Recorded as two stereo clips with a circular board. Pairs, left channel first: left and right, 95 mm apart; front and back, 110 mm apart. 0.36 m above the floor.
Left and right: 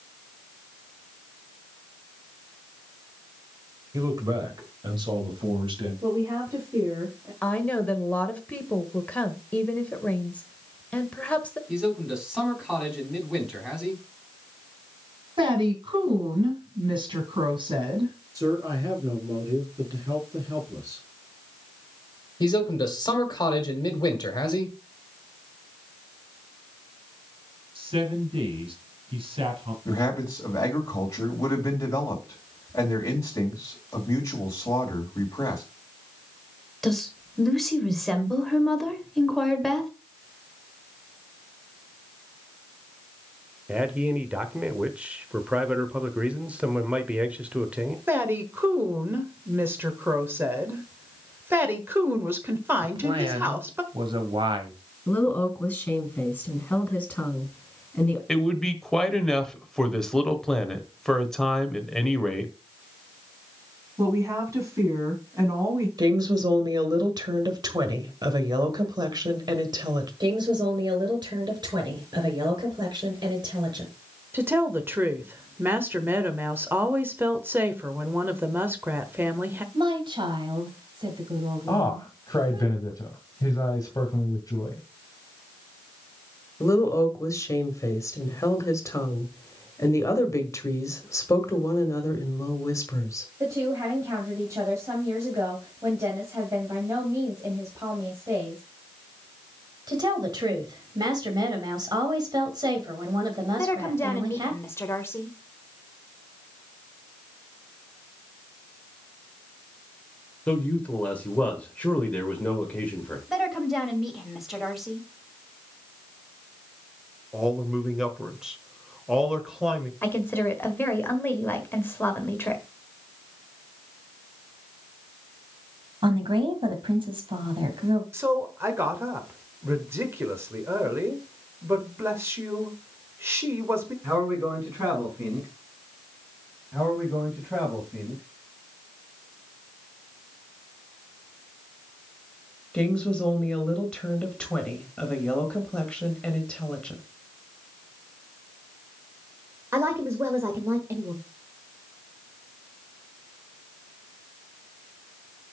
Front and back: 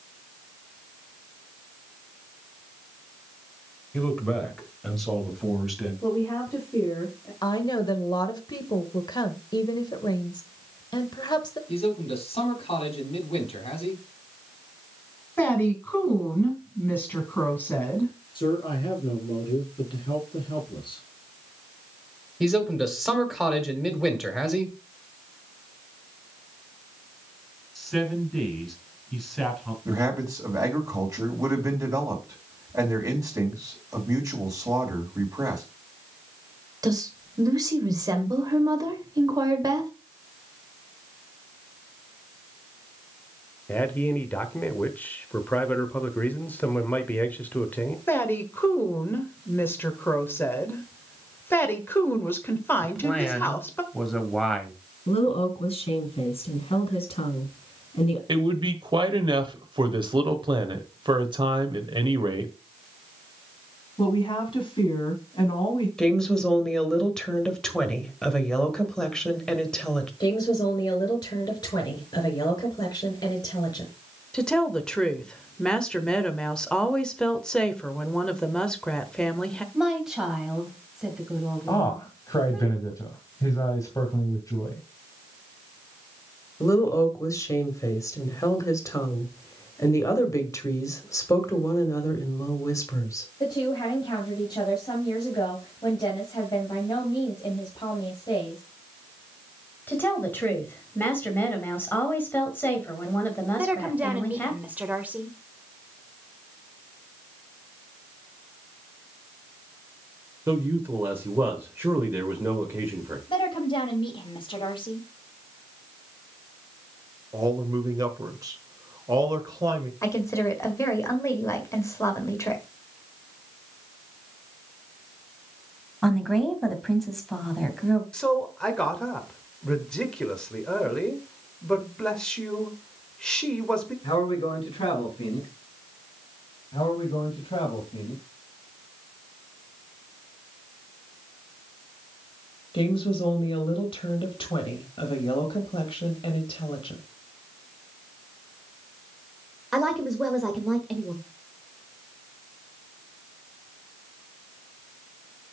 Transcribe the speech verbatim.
He looked back and saw the forest end. What we have to fear, I know that a lot of people will come, even if it rains. And perhaps that... He's opened a summer cottage in midwinter, has he? Fatty Coon, Mister Crow said. Sir, I have no motive but to help the helpless. He's opened a summer cottage in midwinter, has he? Seven days he sat up. Their habits of agriculture would have been developed, and their instincts of mutual slaughter repressed. Does Lucy resemble her mother? Inquired Beth. Had he any document which, for private or public reasons, someone might be anxious to obtain? Fatty Coon, Mister Crow said. Fatty Coon was confined to his house, but was a why. Blue Oak was shamefaced and held his tongue. And the... It would be quite enough for this little planet, for a time at any rate. What we have to fear, and all we... James was only a little turned of twenty, of a yellow complexion and intelligent. James was only a little turned of twenty, of a yellow complexion and intelligent. To tell the truth, Master Meadow Mouse always felt safer when one of the Muskrat family had... My child, said the good old woman. Ah, cried Benedetto, his eyes sparkling with joy. Blue Oak was shamefaced and held his tongue, and the other big trees spoke to one another in low whispers. The two had encountered each other some years ago, when Dennis had been by no means in his palmiest days. To tell the truth, Master Meadow Mouse always felt safer when one of the Muskrat family... Better come down and meet him, Mister Darcy. So youthful as he was, surely there was no occasion for... Better come down and meet him, Mister Darcy. All are moving upwards. All are climbing. I consider it a very unladylike and slovenly trick. On the grave of the prince's father grew... So I got up, ridiculously early, but bless you, she was... Be How are we going to travel, Phoenix? How are we going to travel, Phoenix? James was only a little turned of twenty, of a yellow complexion and intelligent. I like him as well as I can like anyone.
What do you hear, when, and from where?
3.9 s a man speaking: 70° right, 1.8 m; by 5.9 s 90° right, 3 m
6.0 s a woman speaking: 55° right, 1.9 m
7.4 s a woman speaking: 20° left, 1.1 m
11.7 s a man speaking: 5° right, 3.5 m
15.4 s a woman speaking: 70° right, 4 m
18.4 s a man speaking: 40° right, 4 m
22.4 s a man speaking: 95° left, 1.7 m
27.8 s a man speaking: 85° right, 3 m
29.9 s a man speaking: 135° left, 2 m
36.8 s a woman speaking: 175° left, 1.5 m
43.7 s a man speaking: 40° right, 0.8 m
48.1 s a woman speaking: 50° right, 1.4 m
52.8 s a man speaking: 85° right, 1.6 m
55.1 s a woman speaking: 20° left, 2.5 m
58.3 s a man speaking: 170° left, 1.2 m
64.0 s a woman speaking: 35° right, 3.5 m
66.0 s a woman speaking: 80° right, 1.5 m
70.2 s a woman speaking: 50° right, 4.5 m
74.3 s a woman speaking: 70° right, 1.0 m
79.7 s a woman speaking: 95° right, 2.5 m
81.7 s a man speaking: 50° left, 1.8 m
86.6 s a woman speaking: 50° left, 1.6 m
93.4 s a woman speaking: 40° right, 2 m
99.9 s a woman speaking: 65° right, 2 m
103.6 s a woman speaking: 120° left, 1.2 m
110.5 s a man speaking: 145° left, 1.5 m
113.3 s a woman speaking: straight ahead, 2 m
117.3 s a man speaking: 170° right, 1.2 m
120.0 s a woman speaking: 40° left, 1.7 m
126.0 s a woman speaking: 85° right, 1.8 m
128.1 s a man speaking: 75° right, 1.5 m
134.0 s a man speaking: 25° right, 4.5 m
136.7 s a man speaking: 15° right, 2.5 m
142.7 s a woman speaking: 15° left, 1.5 m
149.7 s a woman speaking: 90° right, 1.2 m